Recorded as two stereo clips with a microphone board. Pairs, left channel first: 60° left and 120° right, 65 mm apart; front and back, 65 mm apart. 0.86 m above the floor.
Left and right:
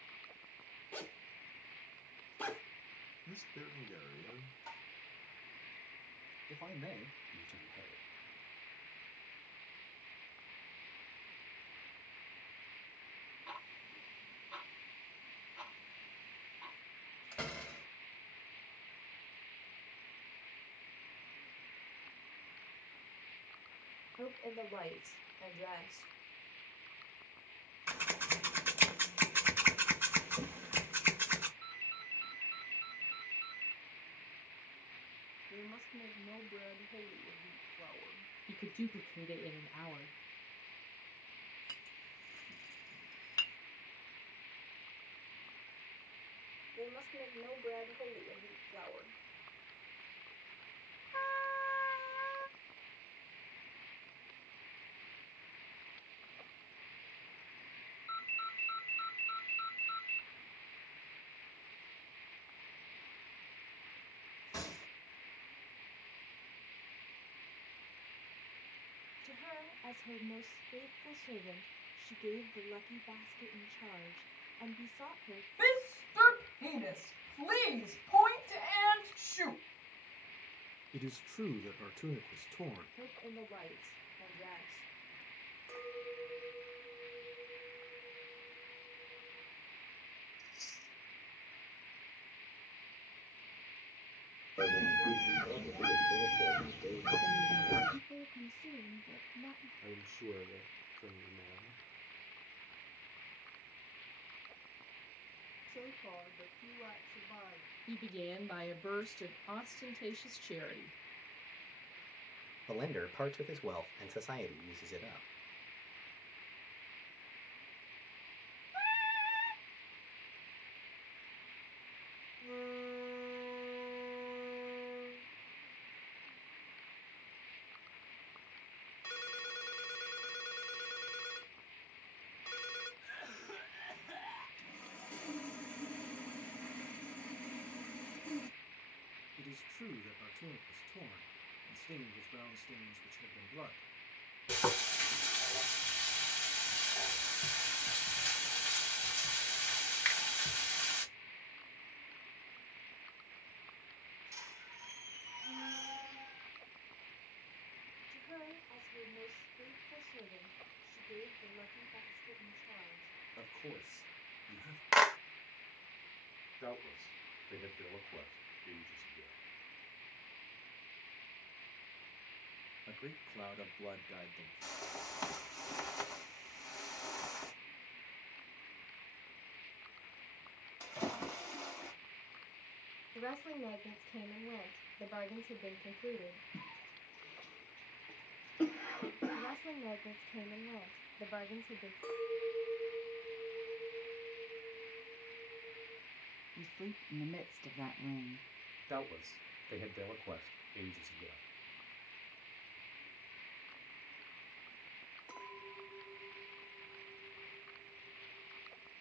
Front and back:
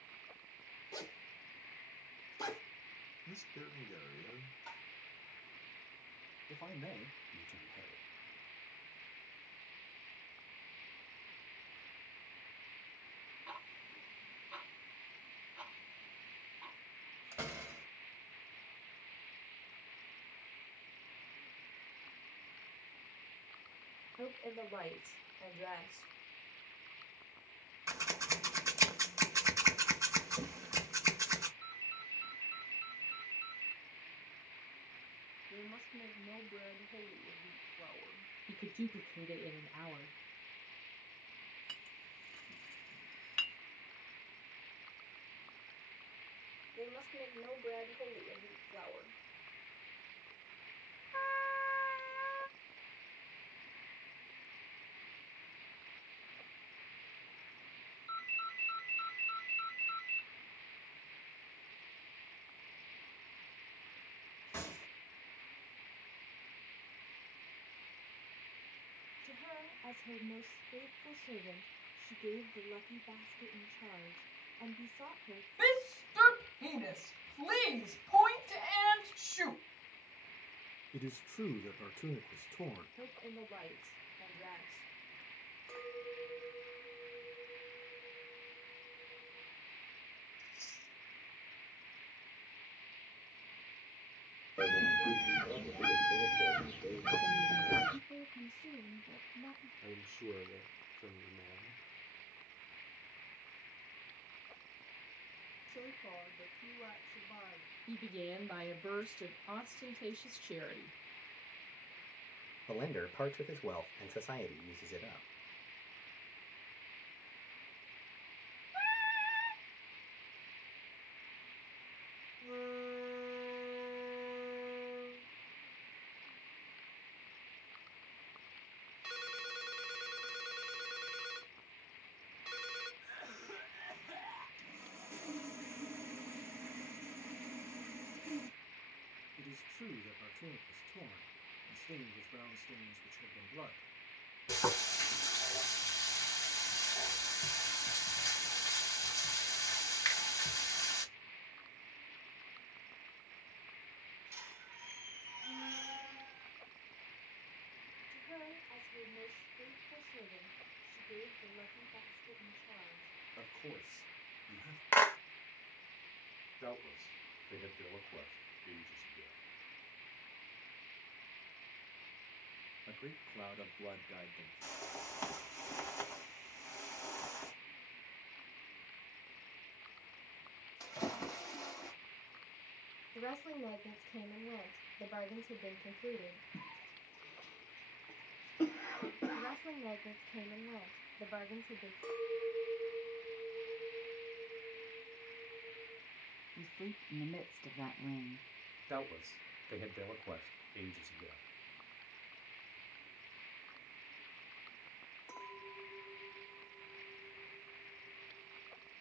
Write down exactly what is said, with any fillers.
Miss Berengaria? If I may, Lieutenant Harry. Hope in the light and rest. They must make no bread wholly of wheat flour. He could duplicate it in an hour. They must make no bread wholly of wheat flour. To her, as her most faithful servant, she gave the lucky basket in charge, and besought her, Mister Penis, please point and shoot! It is true that our tunic was torn. Hope in the light and rest. People come soon, but not. I am sure that from your manner. So far, but few acts of violence. He began by a burst of ostentatious charity. The lender parts with his wealth, and society uses it up. It is true that our tunic was torn, and stained with brown stains which had been blood. To her, as her most faithful servant, she gave the lucky basket in charge. Of course, you have. Doubtless, they had their request ages ago. A great cloud of blood dyed them. The wrestling magnates came and went. The bargains had been concluded. The wrestling magnates came and went. The bargains had been. We sleep in the midst of that ring. Doubtless, they had their request ages ago.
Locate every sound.
0.9 s a zipper: straight ahead, 0.7 m
3.3 s a man speaking: 15° left, 0.8 m
4.7 s tapping: 70° left, 1.8 m
6.5 s a man speaking: 45° right, 0.7 m
13.5 s ticking: 165° right, 0.5 m
17.3 s a door slam: 130° left, 1.1 m
24.2 s a woman speaking: 60° left, 1.5 m
27.9 s scissors: 170° right, 0.6 m
31.6 s a ringtone: 15° left, 0.6 m
35.5 s a woman speaking: 35° left, 0.7 m
38.5 s a woman speaking: 125° left, 0.7 m
41.7 s a clink: 75° left, 0.9 m
46.8 s a woman speaking: 105° right, 0.8 m
51.1 s a trumpet: 65° left, 0.7 m
58.1 s a ringtone: 20° left, 1.2 m
64.5 s a gunshot: 50° left, 1.2 m
69.2 s a woman speaking: 150° left, 0.8 m
75.6 s a shout: 100° left, 1.4 m
80.9 s a man speaking: 35° right, 0.6 m
83.0 s a woman speaking: 80° left, 1.3 m
85.7 s a clink: 80° right, 0.7 m
90.4 s chewing: 50° left, 1.4 m
94.6 s a scream: 65° left, 1.0 m
98.1 s a woman speaking: 55° left, 1.0 m
99.8 s a man speaking: 125° right, 0.6 m
105.7 s a woman speaking: 5° left, 1.2 m
107.9 s a woman speaking: 135° left, 0.7 m
112.7 s a man speaking: 35° right, 0.7 m
118.7 s singing: 70° left, 1.4 m
122.4 s a flute: 170° left, 0.6 m
129.0 s a ringtone: 105° left, 1.1 m
133.0 s a cough: 140° left, 1.2 m
134.6 s sawing: 130° left, 0.6 m
139.4 s a man speaking: 145° left, 1.2 m
144.5 s frying: 5° left, 1.4 m
150.1 s a finger snap: 5° left, 1.4 m
154.3 s a squeak: 140° right, 0.6 m
158.1 s a woman speaking: 55° left, 1.7 m
163.4 s a man speaking: 70° left, 1.5 m
164.9 s a clap: 40° right, 0.7 m
166.6 s a man speaking: 5° left, 1.6 m
172.9 s a man speaking: 150° left, 0.7 m
174.6 s a whoosh: 40° left, 1.4 m
180.8 s a splash: 15° left, 1.5 m
183.2 s a woman speaking: 5° left, 1.1 m
186.5 s a cough: 20° left, 0.5 m
189.3 s a woman speaking: 115° left, 0.6 m
192.0 s a clink: 125° left, 0.8 m
196.6 s a woman speaking: 50° right, 0.5 m
198.9 s a man speaking: 140° right, 0.6 m
205.3 s a clink: 50° right, 0.6 m